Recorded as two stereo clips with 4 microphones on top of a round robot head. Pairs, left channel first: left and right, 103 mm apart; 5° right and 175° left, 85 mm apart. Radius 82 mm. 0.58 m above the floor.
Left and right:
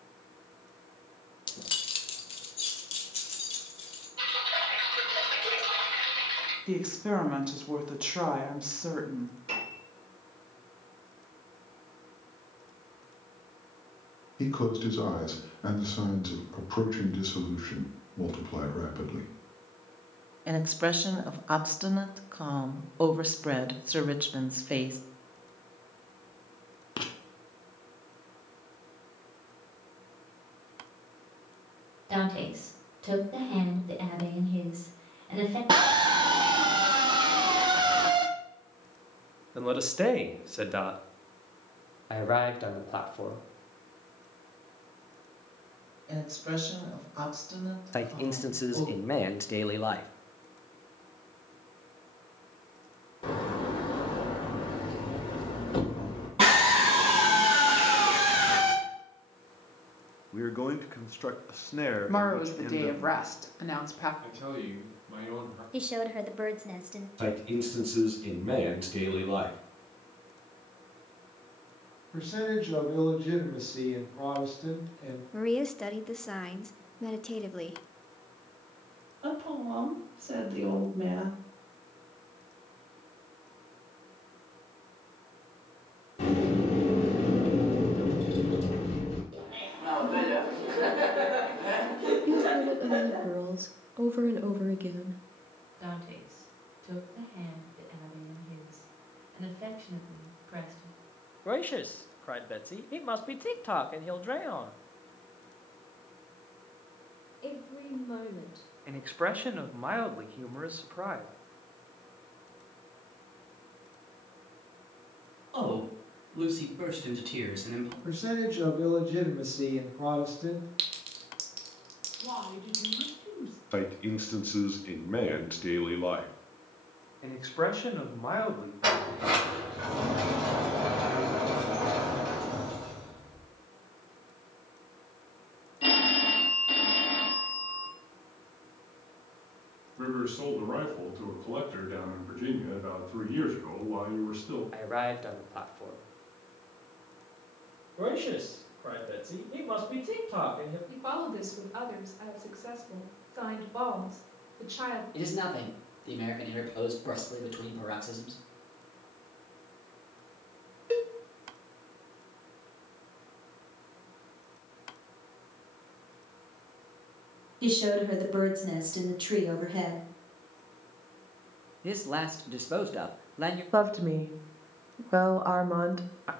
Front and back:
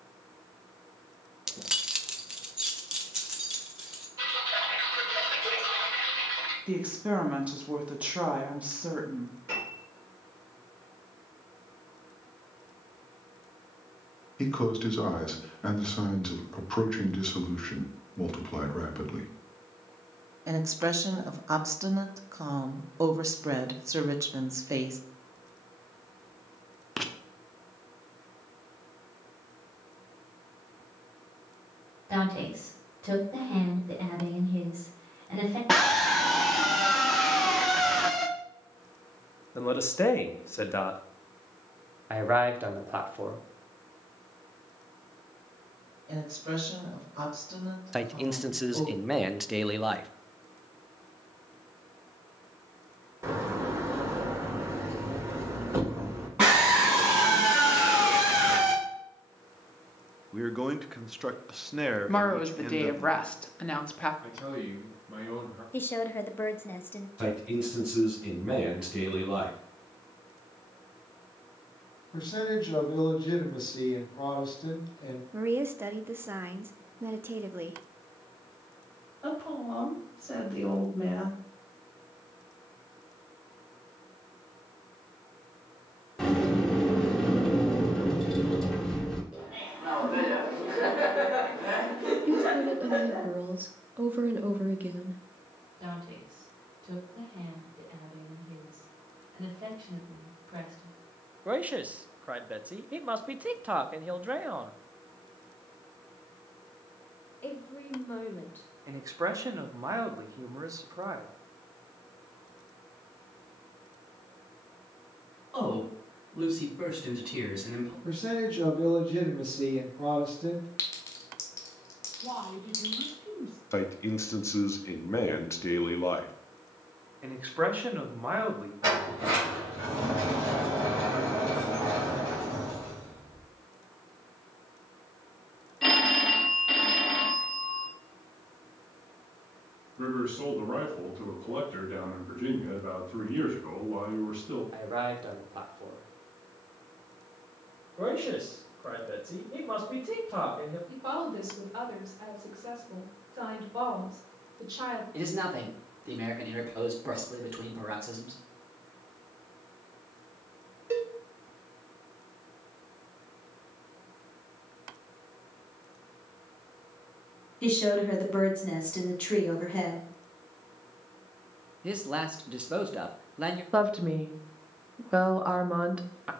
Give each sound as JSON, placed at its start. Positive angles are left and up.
{"t": 1.5, "sound": "keys jangling", "azimuth_deg": 95, "distance_m": 0.6}
{"t": 4.2, "sound": "typing on a keyboard", "azimuth_deg": -130, "distance_m": 2.5}
{"t": 6.7, "sound": "a woman speaking", "azimuth_deg": -145, "distance_m": 1.1}
{"t": 9.5, "sound": "a piano", "azimuth_deg": -120, "distance_m": 3.0}
{"t": 14.4, "sound": "a man speaking", "azimuth_deg": 70, "distance_m": 1.6}
{"t": 20.5, "sound": "a woman speaking", "azimuth_deg": -160, "distance_m": 0.7}
{"t": 27.0, "sound": "writing", "azimuth_deg": 85, "distance_m": 0.9}
{"t": 32.1, "sound": "a woman speaking", "azimuth_deg": -120, "distance_m": 3.0}
{"t": 35.7, "sound": "a scream", "azimuth_deg": -90, "distance_m": 0.9}
{"t": 39.5, "sound": "a man speaking", "azimuth_deg": -15, "distance_m": 0.8}
{"t": 42.1, "sound": "a man speaking", "azimuth_deg": 110, "distance_m": 1.2}
{"t": 46.1, "sound": "a woman speaking", "azimuth_deg": -140, "distance_m": 3.0}
{"t": 47.9, "sound": "a man speaking", "azimuth_deg": 90, "distance_m": 0.6}
{"t": 53.2, "sound": "a door slam", "azimuth_deg": 120, "distance_m": 1.4}
{"t": 56.4, "sound": "a scream", "azimuth_deg": -110, "distance_m": 4.0}
{"t": 60.3, "sound": "a man speaking", "azimuth_deg": 95, "distance_m": 0.7}
{"t": 62.1, "sound": "a woman speaking", "azimuth_deg": 60, "distance_m": 0.9}
{"t": 64.2, "sound": "a man speaking", "azimuth_deg": -110, "distance_m": 4.0}
{"t": 65.7, "sound": "a woman speaking", "azimuth_deg": -25, "distance_m": 0.7}
{"t": 67.2, "sound": "a man speaking", "azimuth_deg": -105, "distance_m": 3.0}
{"t": 72.1, "sound": "a man speaking", "azimuth_deg": 20, "distance_m": 1.6}
{"t": 75.3, "sound": "a woman speaking", "azimuth_deg": 170, "distance_m": 0.6}
{"t": 79.2, "sound": "a woman speaking", "azimuth_deg": -115, "distance_m": 3.5}
{"t": 86.2, "sound": "a sliding door", "azimuth_deg": 80, "distance_m": 1.7}
{"t": 89.3, "sound": "laughter", "azimuth_deg": -110, "distance_m": 2.0}
{"t": 92.3, "sound": "a woman speaking", "azimuth_deg": -140, "distance_m": 0.8}
{"t": 95.8, "sound": "a woman speaking", "azimuth_deg": -150, "distance_m": 2.5}
{"t": 101.5, "sound": "a man speaking", "azimuth_deg": 135, "distance_m": 0.6}
{"t": 107.4, "sound": "a woman speaking", "azimuth_deg": 55, "distance_m": 1.8}
{"t": 108.9, "sound": "a man speaking", "azimuth_deg": -160, "distance_m": 0.8}
{"t": 115.5, "sound": "a man speaking", "azimuth_deg": -110, "distance_m": 3.0}
{"t": 118.0, "sound": "a man speaking", "azimuth_deg": -150, "distance_m": 4.0}
{"t": 120.8, "sound": "a clink", "azimuth_deg": -65, "distance_m": 0.7}
{"t": 122.2, "sound": "a woman speaking", "azimuth_deg": -125, "distance_m": 3.0}
{"t": 123.7, "sound": "a man speaking", "azimuth_deg": 25, "distance_m": 0.9}
{"t": 127.2, "sound": "a man speaking", "azimuth_deg": 115, "distance_m": 1.4}
{"t": 128.8, "sound": "a sliding door", "azimuth_deg": -130, "distance_m": 3.0}
{"t": 135.8, "sound": "a phone ringing", "azimuth_deg": 85, "distance_m": 1.2}
{"t": 140.0, "sound": "a man speaking", "azimuth_deg": -140, "distance_m": 4.0}
{"t": 144.7, "sound": "a man speaking", "azimuth_deg": -175, "distance_m": 1.3}
{"t": 148.0, "sound": "a man speaking", "azimuth_deg": -115, "distance_m": 2.5}
{"t": 150.9, "sound": "a woman speaking", "azimuth_deg": -145, "distance_m": 2.5}
{"t": 155.1, "sound": "a man speaking", "azimuth_deg": 110, "distance_m": 1.4}
{"t": 160.9, "sound": "a cowbell", "azimuth_deg": -150, "distance_m": 0.8}
{"t": 167.6, "sound": "a woman speaking", "azimuth_deg": -80, "distance_m": 1.7}
{"t": 171.8, "sound": "a man speaking", "azimuth_deg": -130, "distance_m": 0.6}
{"t": 173.7, "sound": "a woman speaking", "azimuth_deg": -120, "distance_m": 0.7}